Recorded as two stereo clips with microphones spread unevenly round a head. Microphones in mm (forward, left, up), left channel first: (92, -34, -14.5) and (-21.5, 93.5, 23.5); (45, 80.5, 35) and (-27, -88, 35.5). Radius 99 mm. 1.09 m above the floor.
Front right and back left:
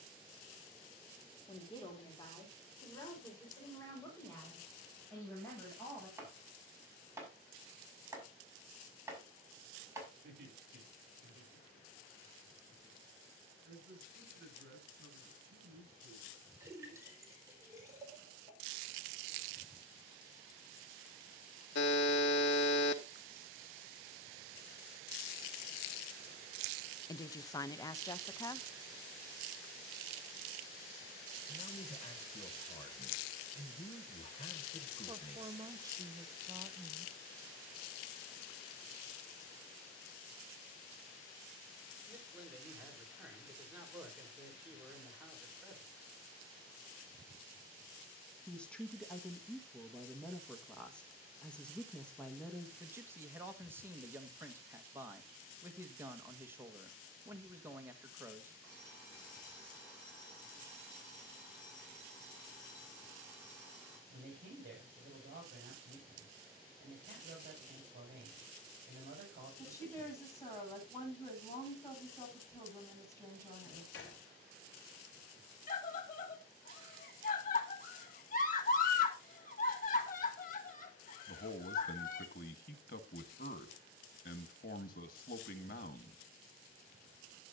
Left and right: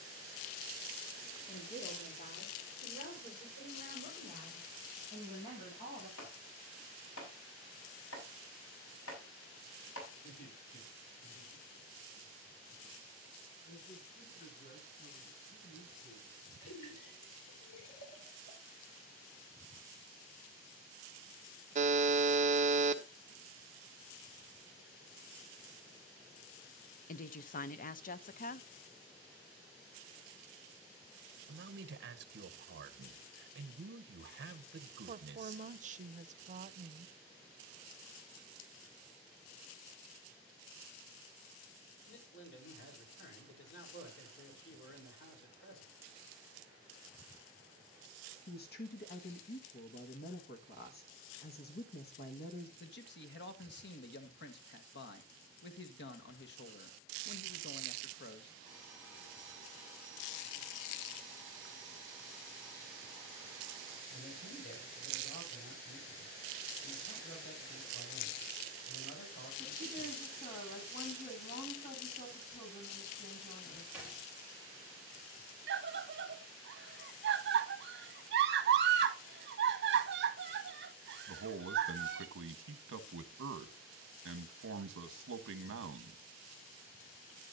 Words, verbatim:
Then he did open his eyes. His relatives were sitting around looking at him, and he remembered all that. As the sister dressed for the newspaper. And did you sign it? Asked Jessica. Allow me to ask your pardon. And will you have the goodness? For four months she has fought me. Miss Linden had returned. It did not look as if she were in the house at present. He was treated as an equal by the men of her class, as is witnessed by letters. The gypsy had often seen the young prince pass by, with his gun on his shoulder, when he was going after crows. And they came there to the dog ran empty, and the cat rubbed up against our window, and the mother called. But she bears a sorrow like one who has long felt himself a pilgrim and a stranger on earth. The hole is then quickly heaped up with earth and forms a sloping mound.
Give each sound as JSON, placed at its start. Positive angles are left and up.
{"t": 1.5, "sound": "a woman speaking", "azimuth_deg": 10, "distance_m": 2.5}
{"t": 6.2, "sound": "chopping", "azimuth_deg": 60, "distance_m": 6.0}
{"t": 10.2, "sound": "laughter", "azimuth_deg": 100, "distance_m": 3.5}
{"t": 13.7, "sound": "a man speaking", "azimuth_deg": 105, "distance_m": 7.0}
{"t": 16.6, "sound": "a splash", "azimuth_deg": 55, "distance_m": 4.5}
{"t": 21.8, "sound": "a buzzer", "azimuth_deg": -60, "distance_m": 1.2}
{"t": 27.1, "sound": "a woman speaking", "azimuth_deg": 20, "distance_m": 0.6}
{"t": 31.5, "sound": "a man speaking", "azimuth_deg": -95, "distance_m": 1.0}
{"t": 35.1, "sound": "a woman speaking", "azimuth_deg": -150, "distance_m": 0.6}
{"t": 42.1, "sound": "a man speaking", "azimuth_deg": 50, "distance_m": 4.0}
{"t": 48.5, "sound": "a woman speaking", "azimuth_deg": 35, "distance_m": 1.5}
{"t": 52.8, "sound": "a man speaking", "azimuth_deg": 50, "distance_m": 1.4}
{"t": 58.6, "sound": "an alarm clock", "azimuth_deg": 55, "distance_m": 10.0}
{"t": 64.1, "sound": "a man speaking", "azimuth_deg": 85, "distance_m": 7.0}
{"t": 69.6, "sound": "a woman speaking", "azimuth_deg": 25, "distance_m": 10.0}
{"t": 73.9, "sound": "a gunshot", "azimuth_deg": -30, "distance_m": 3.5}
{"t": 75.7, "sound": "a scream", "azimuth_deg": -90, "distance_m": 1.5}
{"t": 81.3, "sound": "a man speaking", "azimuth_deg": -95, "distance_m": 1.3}